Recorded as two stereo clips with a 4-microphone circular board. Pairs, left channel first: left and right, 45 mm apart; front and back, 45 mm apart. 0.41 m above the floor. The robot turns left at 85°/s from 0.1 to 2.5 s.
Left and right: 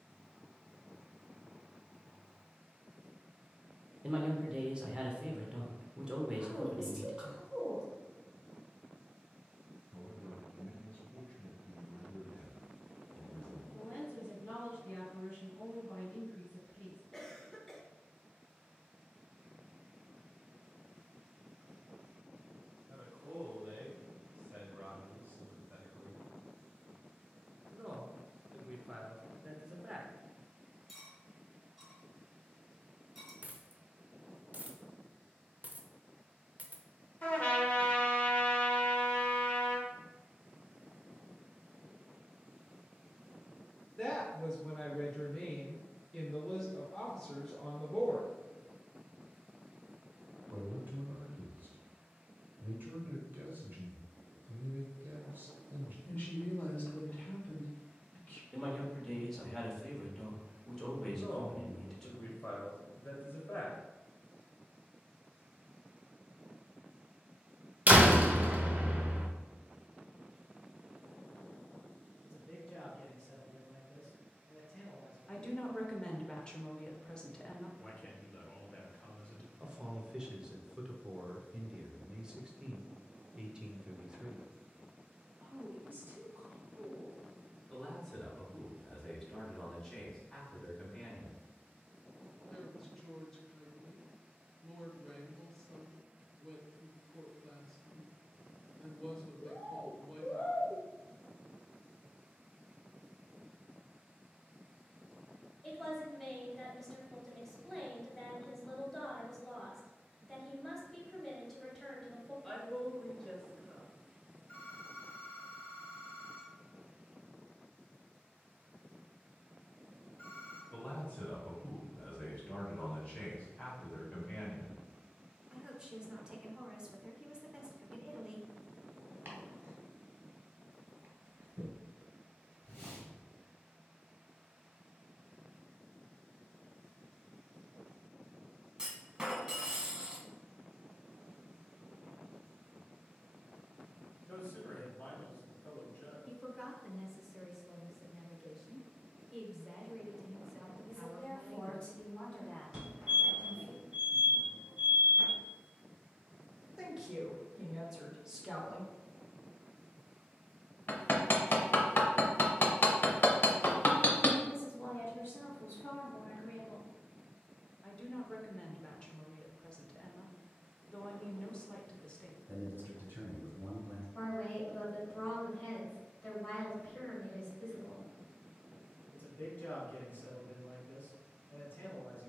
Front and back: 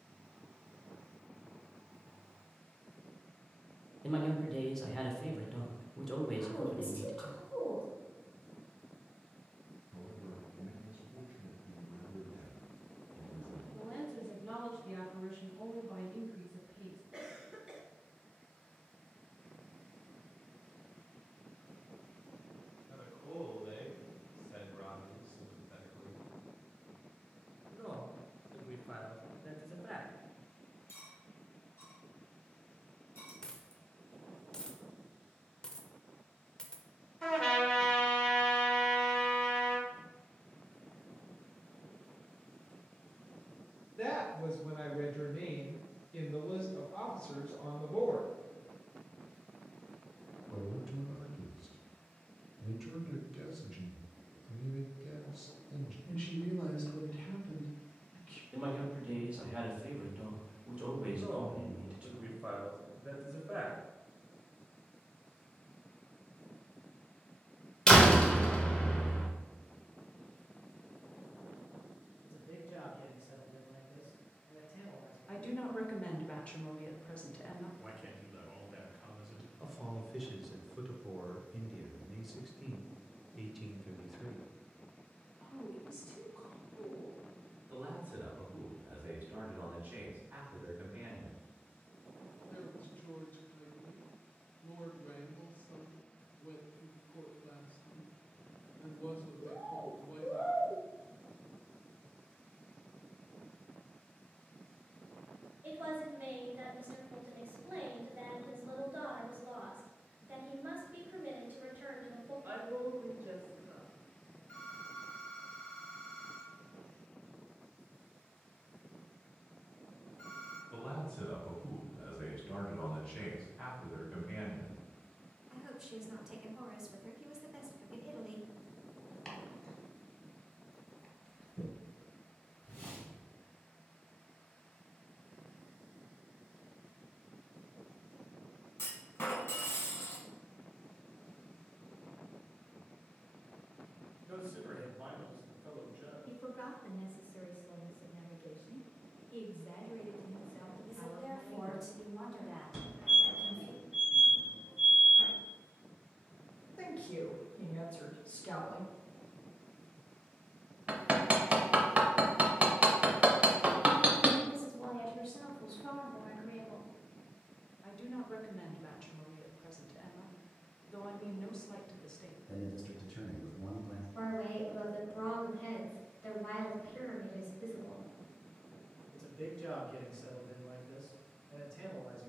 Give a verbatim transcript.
In my younger days, I had a favorite dog, which always accompanied me to church. The Lancers acknowledged the apparition only by an increase of pace. Kind of cold, eh? Said Ronald sympathetically. No, we found that is a fact. That was when I read your name in the list of officers on the board. I went to an artist. I turned her gas engine. I made a gas engine. And she realized what had happened. In my younger days, I had a favorite dog, which always accompanied me to refile. That is a fact. I do not recommend matrimony at present, Emma. Why can't you let all that come as a... A fall of fishes at Futterpore, India, May sixteenth, eighteen thirty-three. Oh, it was too cold. The lads set up a hoop as they started on the chase after their companion. There was George Gregory, Lord Randall's son, went through court last week, and was what they called white. It wasn't made that Mister Fulton explained that his little daughter was lost, that he must be permitted to return to the full. I will with Jessica. The lads set up a hoop as they started on the chase after their companion. I hope she has not taken Horace with her. He was the best cook in Italy. He forgot the necessary slowness of navigation. He exaggerated to himself the power of therefore to be wondered at. Thank you, he answered, scowling. Missus Wyatt herself was far more agreeable. I do not recommend matrimony at present, Emma, though I mean no slight to the state. Then the district attorney with one glance. Far away above the throng of heads, their wild pyramid is visible. It's a big job getting settled in like this, and a tantalizing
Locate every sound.
4.0 s a man speaking: 75° right, 0.8 m
6.4 s a woman speaking: 15° right, 1.5 m
9.9 s a man speaking: 135° left, 1.5 m
13.7 s a woman speaking: 90° left, 2 m
17.1 s a cough: 165° left, 0.8 m
22.9 s a man speaking: 55° right, 1.7 m
27.7 s a man speaking: 80° right, 0.8 m
30.9 s cutlery clinking: 5° left, 1.5 m
33.4 s a dropped coin: 65° right, 0.5 m
37.2 s a trumpet: 65° left, 0.9 m
44.0 s a woman speaking: 25° left, 0.8 m
50.5 s a man speaking: 100° right, 1.4 m
56.1 s a woman speaking: 50° left, 2 m
58.5 s a man speaking: 165° left, 1.2 m
61.1 s a man speaking: 95° left, 1.5 m
67.9 s a door slam: 65° right, 0.8 m
72.2 s a man speaking: 15° left, 1.8 m
75.3 s a woman speaking: 35° left, 0.9 m
77.8 s a man speaking: 95° left, 1.0 m
79.6 s a man speaking: 100° right, 0.8 m
85.4 s a woman speaking: 65° right, 1.5 m
87.7 s a man speaking: 175° left, 1.3 m
92.5 s a woman speaking: 10° left, 1.2 m
99.4 s a bird: 45° left, 1.2 m
105.6 s a woman speaking: 175° left, 1.9 m
112.4 s a woman speaking: 165° left, 1.5 m
114.5 s a phone ringing: 55° left, 1.7 m
120.7 s a man speaking: 55° left, 1.9 m
125.5 s a woman speaking: 125° right, 0.8 m
129.2 s chopping: 80° right, 2 m
132.6 s a whoosh: 40° left, 1.9 m
138.8 s a clunk: 15° right, 0.9 m
144.3 s a man speaking: 115° left, 1.1 m
146.2 s a woman speaking: 5° right, 1.0 m
150.9 s a woman speaking: 85° left, 0.8 m
152.7 s a fire alarm: 75° right, 1.8 m
156.8 s a woman speaking: 25° right, 1.1 m
160.9 s hammering: 125° left, 0.6 m
164.4 s a woman speaking: 70° left, 2 m
167.8 s a woman speaking: 50° left, 0.8 m
172.5 s a man speaking: 75° right, 2 m
174.2 s a woman speaking: 25° left, 2 m
179.1 s a man speaking: 65° left, 2.0 m